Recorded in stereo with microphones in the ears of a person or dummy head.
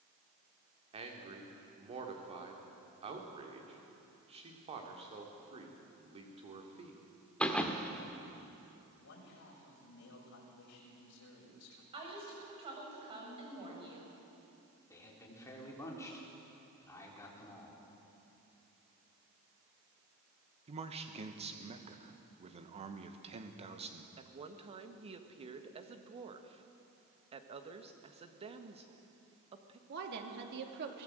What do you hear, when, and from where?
0.9 s a man speaking: 30° right (ahead or behind), 3 m
7.4 s a thud: 5° left (ahead or behind), 1.4 m
9.0 s a man speaking: 75° left (ahead or behind), 5.5 m
11.9 s a woman speaking: 30° right (ahead or behind), 7.5 m
14.9 s a man speaking: 20° left (ahead or behind), 4 m
20.7 s a man speaking: 30° right (ahead or behind), 1.6 m
24.2 s a woman speaking: 30° right (ahead or behind), 1.5 m
29.9 s a woman speaking: 55° right (ahead or behind), 3 m